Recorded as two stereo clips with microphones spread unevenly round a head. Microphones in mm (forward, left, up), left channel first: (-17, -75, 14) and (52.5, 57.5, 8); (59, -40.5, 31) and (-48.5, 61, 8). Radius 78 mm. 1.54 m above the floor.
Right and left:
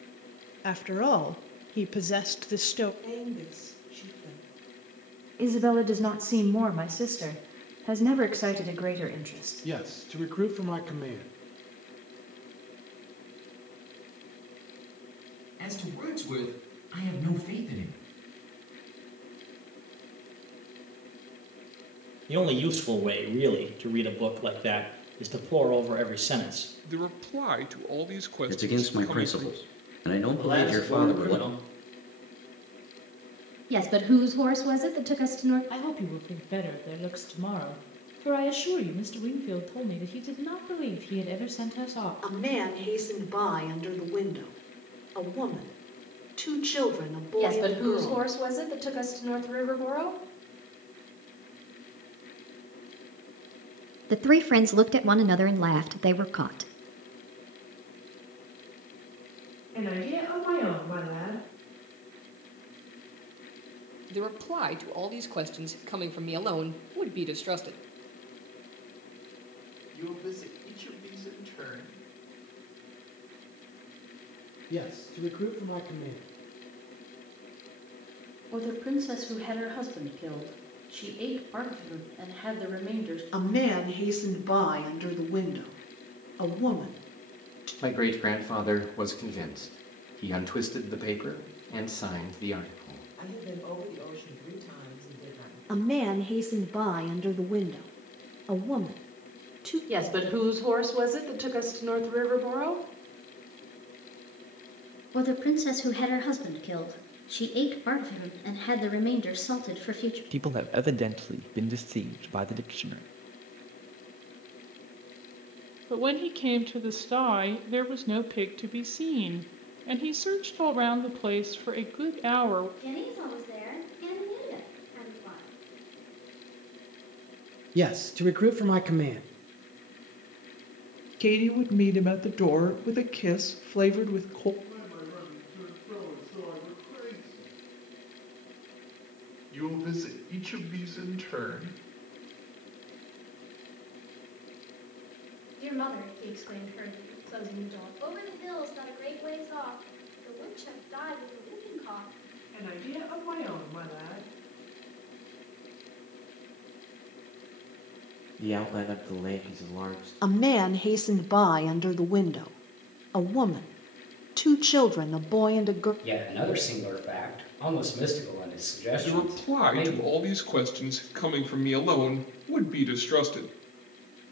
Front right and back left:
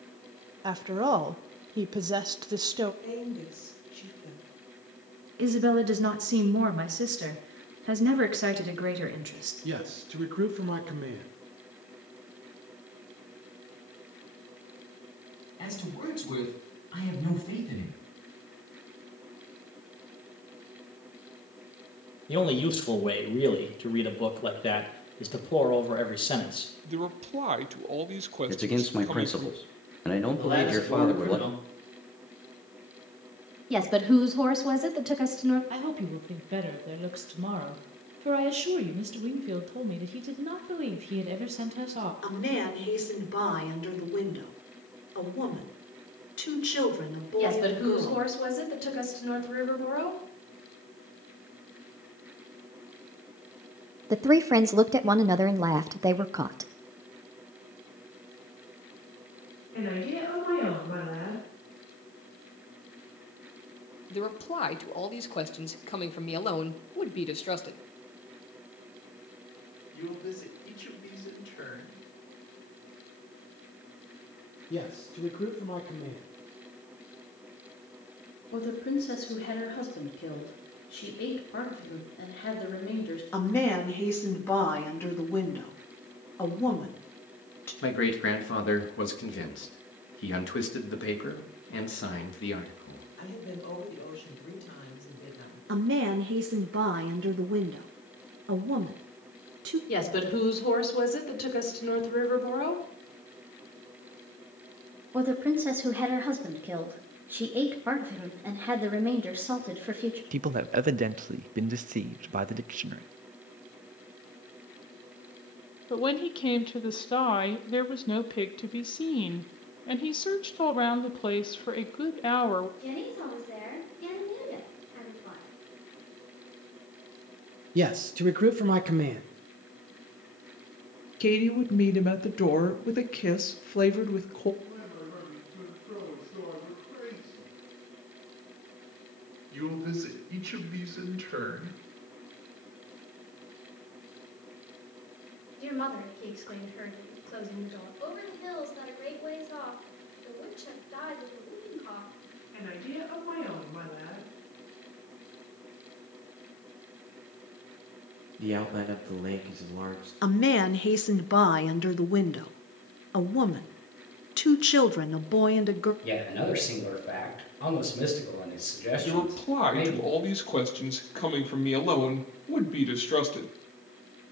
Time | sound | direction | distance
0.6 | a woman speaking | 155° right | 0.7 m
3.0 | a woman speaking | 80° right | 6.5 m
5.4 | a woman speaking | 140° left | 2 m
9.6 | a man speaking | 155° left | 1.3 m
15.6 | a man speaking | 100° right | 8.5 m
22.3 | a man speaking | 15° left | 2 m
26.9 | a man speaking | 90° left | 0.9 m
28.5 | a man speaking | 125° right | 1.2 m
30.4 | a man speaking | 80° right | 5 m
33.7 | a woman speaking | 50° left | 2.5 m
35.7 | a woman speaking | 175° right | 1.5 m
42.2 | a woman speaking | 40° right | 4.5 m
47.4 | a woman speaking | 50° right | 5 m
54.1 | a woman speaking | 65° left | 0.8 m
59.7 | a woman speaking | 75° right | 5.5 m
64.1 | a man speaking | 10° left | 1.2 m
69.9 | a man speaking | 60° right | 5 m
74.7 | a man speaking | 95° right | 1.8 m
78.5 | a woman speaking | 25° right | 3 m
83.3 | a woman speaking | 120° right | 3.5 m
87.8 | a man speaking | 55° right | 2.5 m
93.2 | a woman speaking | 60° right | 6.5 m
95.7 | a woman speaking | 150° left | 1.0 m
99.9 | a woman speaking | 20° right | 3 m
105.1 | a woman speaking | 145° right | 2.5 m
110.3 | a man speaking | 110° left | 0.6 m
115.9 | a woman speaking | 10° left | 1.0 m
122.8 | a woman speaking | 80° right | 6 m
127.8 | a man speaking | 100° left | 0.8 m
131.2 | a woman speaking | 80° right | 1.1 m
134.6 | a man speaking | 70° right | 10 m
139.5 | a man speaking | 155° left | 3 m
145.6 | a woman speaking | 90° right | 6 m
148.0 | a woman speaking | 95° right | 8 m
152.5 | a woman speaking | 70° right | 9.5 m
158.4 | a man speaking | 170° left | 1.3 m
160.2 | a woman speaking | 55° right | 0.9 m
166.0 | a man speaking | 75° right | 7.5 m
169.0 | a man speaking | 95° right | 2 m